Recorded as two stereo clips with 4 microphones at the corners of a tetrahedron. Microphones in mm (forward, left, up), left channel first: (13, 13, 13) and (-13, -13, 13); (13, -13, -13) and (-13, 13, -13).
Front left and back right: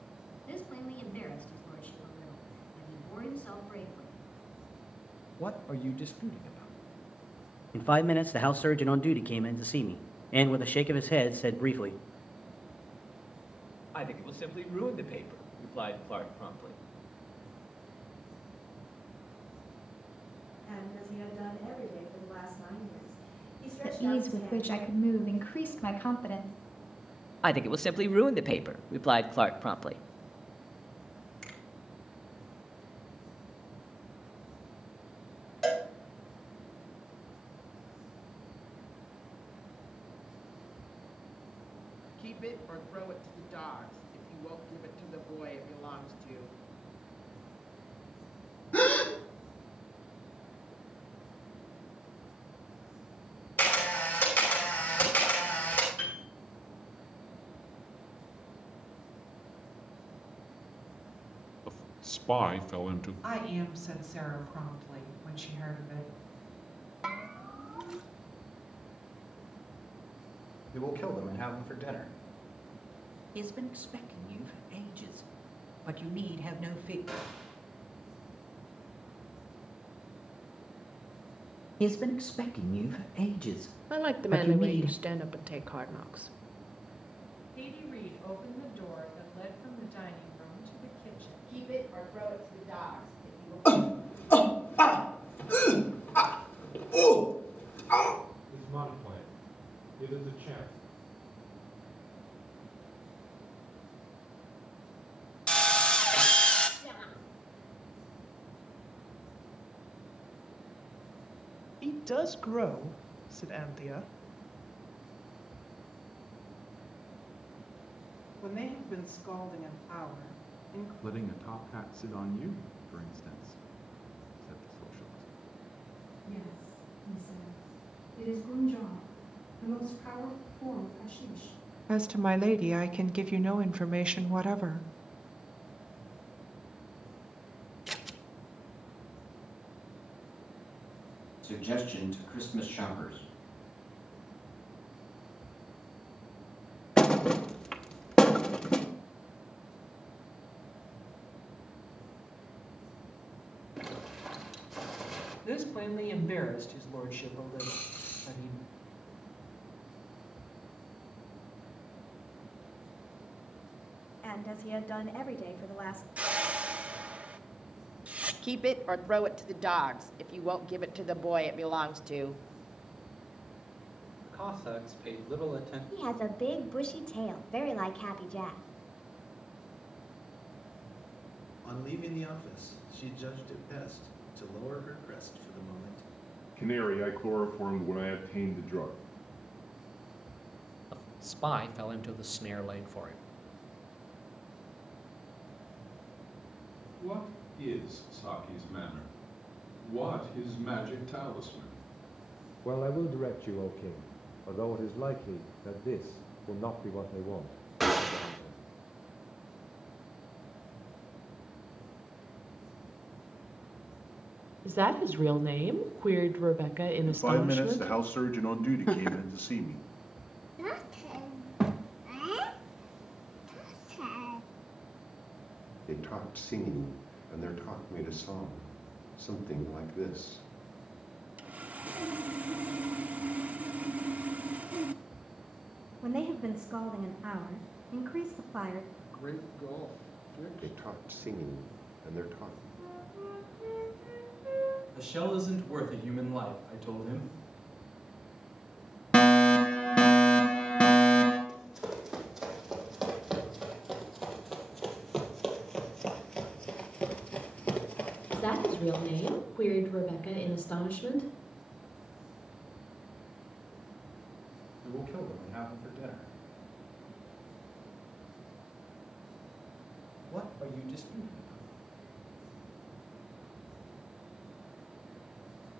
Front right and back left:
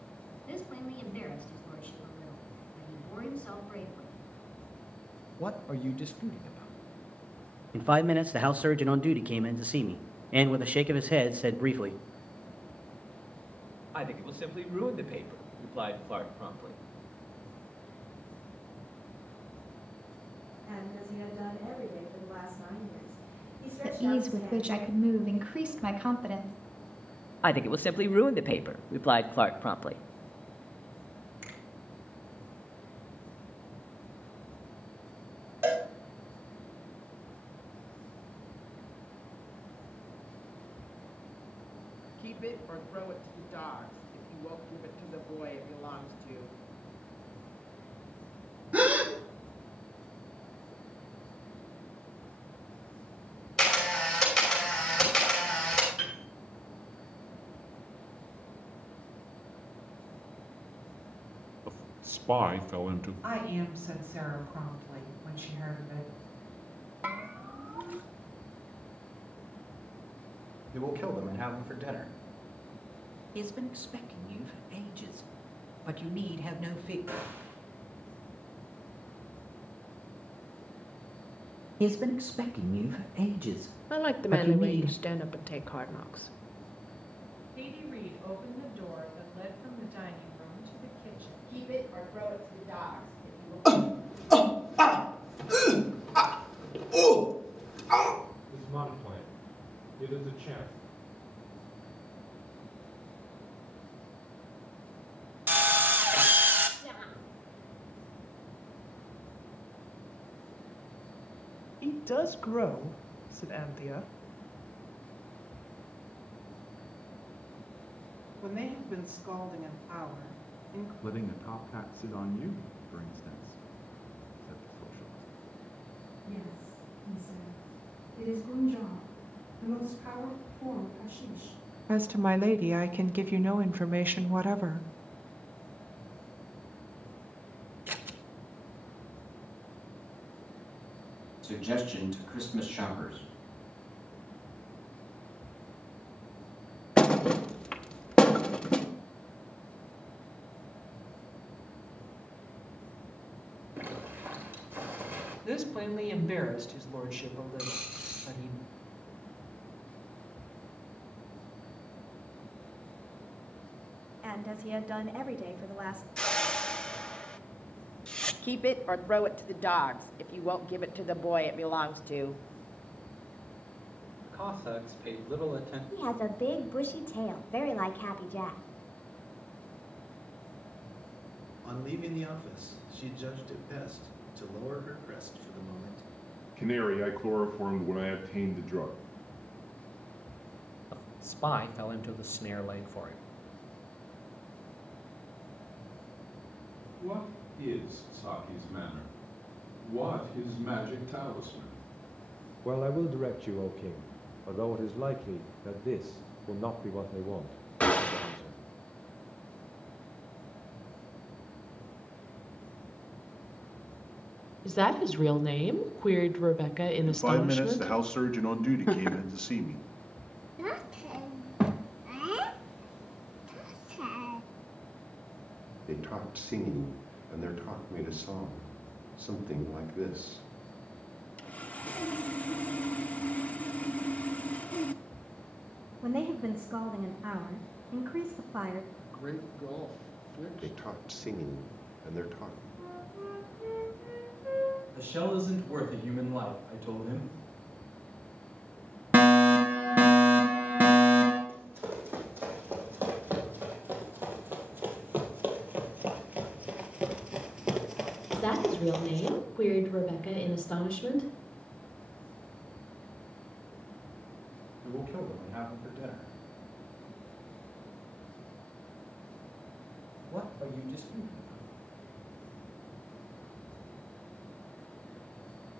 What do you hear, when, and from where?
0.5 s a woman speaking: 10° left, 3.5 m
5.4 s a man speaking: 10° left, 0.7 m
7.7 s a man speaking: 85° left, 0.6 m
13.9 s a man speaking: 85° left, 1.4 m
20.7 s a woman speaking: 115° left, 6 m
23.8 s a woman speaking: 75° left, 1.2 m
27.4 s a man speaking: 30° right, 0.5 m
31.4 s a finger snap: 115° left, 3 m
35.6 s a cowbell: 130° left, 3.5 m
42.2 s a woman speaking: 10° right, 1.7 m
48.7 s a gasp: 85° left, 1.1 m
53.6 s a camera shutter: 30° left, 5.5 m
56.0 s a piano: 60° left, 7 m
61.7 s a man speaking: 120° left, 0.8 m
63.2 s a woman speaking: 135° left, 4 m
67.0 s a bell: 155° left, 1.5 m
70.7 s a man speaking: 85° left, 2.5 m
73.3 s a man speaking: 175° right, 1.4 m
77.1 s a gunshot: 130° left, 3 m
81.8 s a man speaking: 105° left, 0.6 m
83.9 s a woman speaking: 90° right, 0.8 m
87.5 s a woman speaking: 85° left, 4 m
91.5 s a woman speaking: 145° left, 5.5 m
93.7 s a shout: 45° left, 2.5 m
98.5 s a man speaking: 175° right, 3.5 m
105.5 s a drill: 105° left, 1.1 m
106.8 s a woman speaking: 20° left, 2.5 m
111.8 s a woman speaking: 30° right, 0.9 m
118.4 s a woman speaking: 90° left, 2.5 m
121.0 s a man speaking: 15° right, 1.6 m
126.3 s a woman speaking: 100° left, 5 m
131.9 s a woman speaking: 165° left, 0.8 m
137.9 s scissors: 140° left, 0.9 m
141.4 s a man speaking: 60° left, 7 m
147.0 s a thud: straight ahead, 0.9 m
153.8 s a zipper: 140° left, 2.5 m
155.4 s a woman speaking: 60° left, 3 m
157.6 s a dropped coin: 65° left, 5 m
164.2 s a woman speaking: 80° left, 1.5 m
166.2 s a whoosh: 105° right, 0.6 m
168.4 s a woman speaking: 70° right, 0.6 m
174.3 s a man speaking: 155° left, 2.5 m
175.9 s a woman speaking: 10° right, 1.3 m
181.6 s a man speaking: 80° left, 3 m
186.6 s a man speaking: 45° left, 0.9 m
190.9 s a man speaking: 45° right, 0.9 m
197.0 s a man speaking: 120° left, 7.5 m
202.7 s a man speaking: 45° left, 0.6 m
207.8 s a gunshot: 40° right, 1.0 m
214.7 s a woman speaking: 120° right, 0.9 m
217.1 s a man speaking: 25° left, 1.1 m
218.9 s laughter: 5° right, 0.8 m
220.6 s a child speaking: 170° left, 0.6 m
225.9 s a man speaking: 85° left, 1.7 m
231.4 s sawing: 95° right, 0.6 m
236.0 s a woman speaking: 165° left, 1.1 m
239.0 s a man speaking: 30° left, 2.0 m
240.6 s a man speaking: 145° right, 1.1 m
242.8 s a flute: straight behind, 6 m
244.9 s a man speaking: 145° left, 5 m
249.1 s a fire alarm: 105° left, 2.5 m
251.5 s running footsteps: 150° left, 4.5 m; by 259.3 s 35° left, 2.5 m
258.3 s a woman speaking: 20° left, 3 m
264.8 s a man speaking: 155° left, 4.5 m
270.3 s a man speaking: 130° left, 4 m